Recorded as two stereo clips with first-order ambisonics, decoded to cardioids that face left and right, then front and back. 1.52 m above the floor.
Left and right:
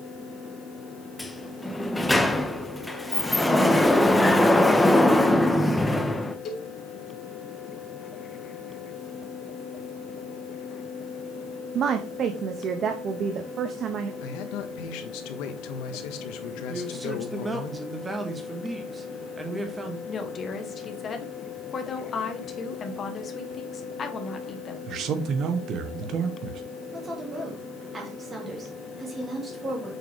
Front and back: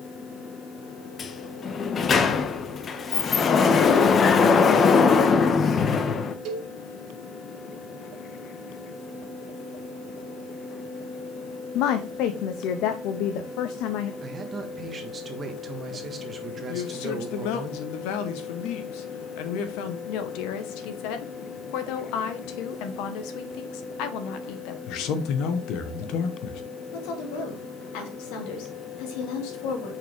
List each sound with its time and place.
1.2 s a sliding door: 20° left, 0.6 m
6.5 s a cowbell: 140° left, 1.7 m
11.8 s a woman speaking: 30° right, 0.8 m
14.2 s a man speaking: 110° left, 1.4 m
16.7 s a man speaking: 10° right, 1.5 m
20.1 s a woman speaking: 25° left, 1.3 m
24.9 s a man speaking: 35° right, 1.3 m
26.9 s a woman speaking: 15° right, 2.5 m